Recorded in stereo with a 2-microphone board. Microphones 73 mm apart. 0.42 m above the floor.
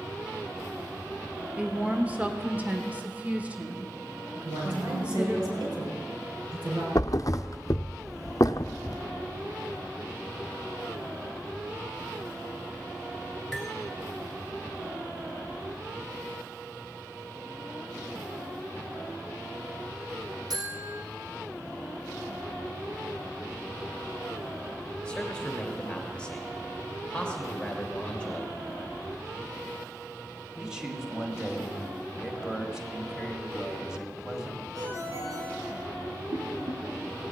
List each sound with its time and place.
1.6 s a woman speaking: 20° right (ahead or behind), 0.9 m; by 5.4 s 15° right (ahead or behind), 2 m
4.4 s a woman speaking: 75° right (ahead or behind), 6.5 m
7.0 s a thud: 55° left (ahead or behind), 0.6 m
13.5 s cutlery clinking: 10° right (ahead or behind), 3.5 m
20.5 s a buzzer: 70° right (ahead or behind), 3.5 m
25.0 s a man speaking: 15° left (ahead or behind), 1.6 m
30.5 s a man speaking: 10° right (ahead or behind), 1.9 m
34.7 s a ringtone: 65° right (ahead or behind), 6.5 m
36.3 s boiling: 75° right (ahead or behind), 6.5 m